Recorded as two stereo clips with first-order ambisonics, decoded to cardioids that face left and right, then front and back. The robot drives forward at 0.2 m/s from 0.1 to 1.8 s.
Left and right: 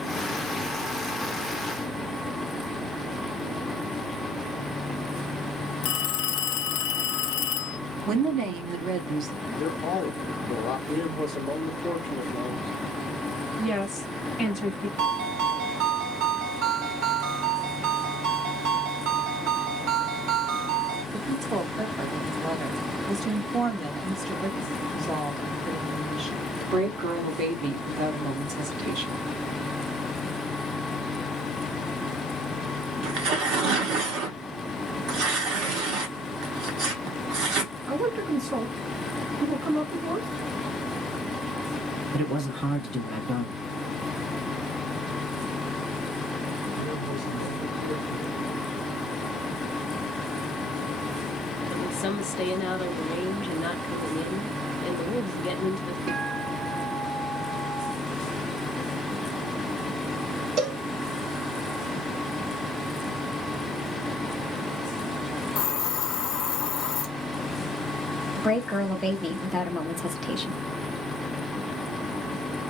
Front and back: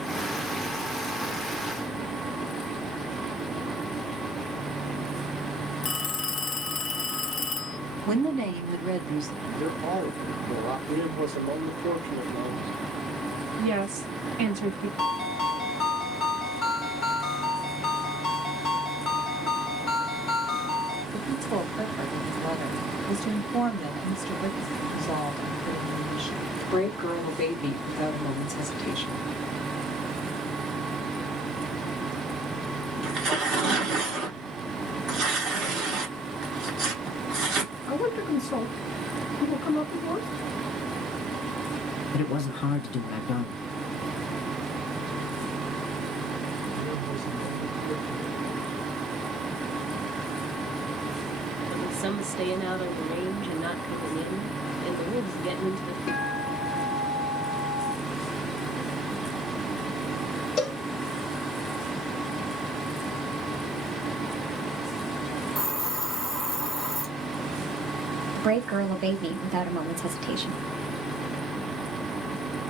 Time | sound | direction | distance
5.8 | a phone ringing | 60° left | 0.5 m
8.1 | a woman speaking | 135° right | 0.8 m
9.4 | a man speaking | 140° left | 0.8 m
10.9 | a man speaking | 175° right | 1.2 m
13.6 | a woman speaking | 170° left | 0.8 m
15.0 | a ringtone | 85° right | 1.1 m
21.1 | a woman speaking | 140° right | 0.7 m
26.6 | a woman speaking | 105° right | 2.0 m
33.0 | tearing paper | 120° right | 1.0 m
37.9 | a man speaking | 35° right | 1.1 m
42.1 | a man speaking | 15° right | 0.9 m
46.7 | a man speaking | 120° right | 2 m
51.7 | a woman speaking | 135° left | 0.7 m
56.1 | a guitar | 45° right | 1.4 m
60.6 | a cowbell | 65° right | 1.3 m
65.5 | a hiss | 110° left | 1.1 m
68.3 | a woman speaking | straight behind | 0.6 m